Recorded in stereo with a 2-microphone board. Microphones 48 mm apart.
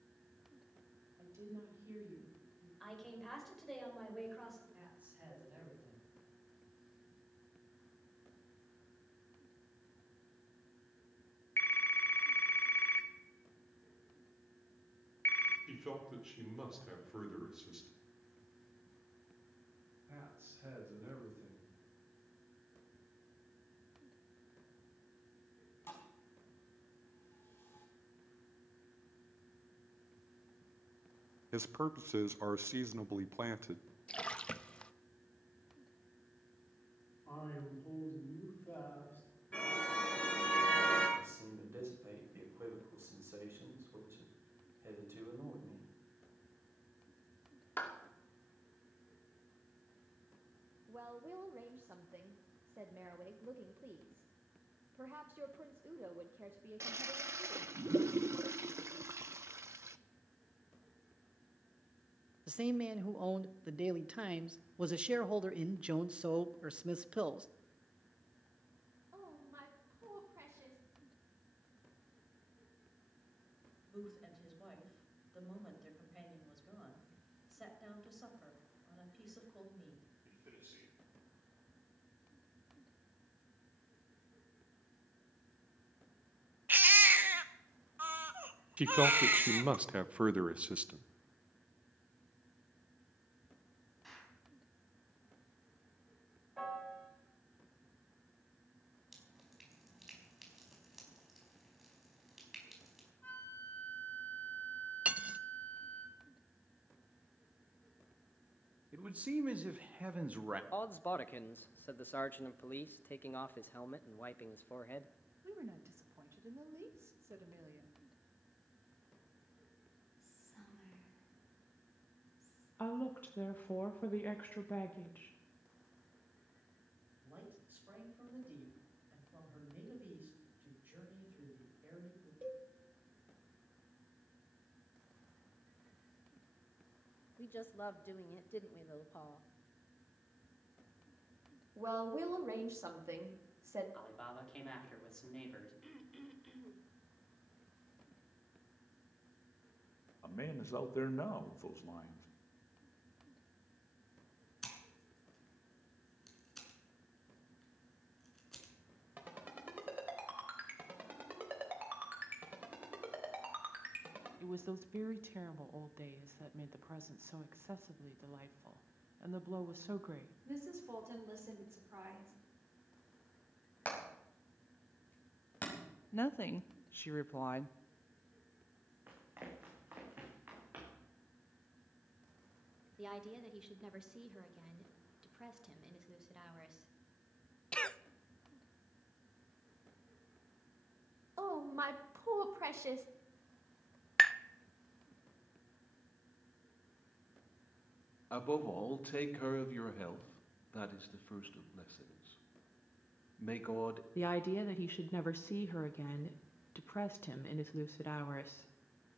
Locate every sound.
1.2 s a woman speaking: 90° right, 5.5 m
2.8 s a woman speaking: 5° left (ahead or behind), 6 m
4.7 s a man speaking: 30° right (ahead or behind), 8.5 m
11.6 s a phone ringing: 55° left (ahead or behind), 1.2 m
15.7 s a man speaking: 10° right (ahead or behind), 5 m
20.1 s a man speaking: 60° right (ahead or behind), 10 m
25.9 s a thud: 60° left (ahead or behind), 4.5 m
31.5 s a man speaking: 65° right (ahead or behind), 0.7 m
34.1 s a splash: 25° left (ahead or behind), 0.6 m
37.2 s a man speaking: 45° left (ahead or behind), 7.5 m
39.5 s a car horn: 25° left (ahead or behind), 9 m
41.2 s a man speaking: 70° right (ahead or behind), 5.5 m
47.8 s a clap: 45° left (ahead or behind), 2.5 m
50.9 s a woman speaking: 50° right (ahead or behind), 1.3 m
56.8 s a toilet flushing: 75° right (ahead or behind), 0.6 m
62.5 s a man speaking: 25° right (ahead or behind), 0.7 m
69.1 s a woman speaking: 85° right, 4 m
73.9 s a woman speaking: 5° right (ahead or behind), 3 m
80.2 s a man speaking: 50° right (ahead or behind), 3 m
86.7 s a baby crying: 40° right (ahead or behind), 0.8 m
88.8 s a man speaking: 30° right (ahead or behind), 0.7 m
94.0 s an explosion: 5° left (ahead or behind), 4.5 m
96.6 s a piano: centre (ahead or behind), 9 m
99.1 s dripping: centre (ahead or behind), 4.5 m
103.2 s a flute: 35° left (ahead or behind), 6.5 m
105.0 s cutlery clinking: 30° right (ahead or behind), 0.5 m
108.9 s a man speaking: 30° right (ahead or behind), 1.2 m
110.7 s a man speaking: 45° left (ahead or behind), 0.8 m
115.4 s a woman speaking: 70° right (ahead or behind), 1.7 m
120.2 s whispering: centre (ahead or behind), 7.5 m
122.8 s a woman speaking: 40° left (ahead or behind), 1.3 m
127.2 s a man speaking: 40° right (ahead or behind), 6.5 m
132.4 s a cowbell: 35° right (ahead or behind), 2.5 m
137.4 s a woman speaking: 45° left (ahead or behind), 1.2 m
141.8 s a woman speaking: 75° right (ahead or behind), 2 m
143.9 s a man speaking: 15° left (ahead or behind), 4 m
145.8 s throat clearing: 5° left (ahead or behind), 1.5 m
150.2 s a man speaking: 85° left, 1.5 m
154.6 s scissors: 10° left (ahead or behind), 4.5 m
159.2 s a ringtone: 45° right (ahead or behind), 3 m
164.4 s a woman speaking: 55° right (ahead or behind), 1.1 m
170.4 s a woman speaking: 70° right (ahead or behind), 4.5 m
173.8 s hammering: 40° left (ahead or behind), 6 m
176.1 s a woman speaking: 50° left (ahead or behind), 0.6 m
179.1 s running footsteps: 45° right (ahead or behind), 5 m; by 181.1 s 40° right (ahead or behind), 6.5 m
183.0 s a woman speaking: 15° right (ahead or behind), 2.0 m
187.7 s a cough: 25° left (ahead or behind), 0.6 m
191.4 s a woman speaking: 80° right, 1.4 m
194.2 s tapping: 10° left (ahead or behind), 0.6 m
198.3 s a man speaking: 35° left (ahead or behind), 1.4 m
204.2 s a woman speaking: 55° left (ahead or behind), 0.9 m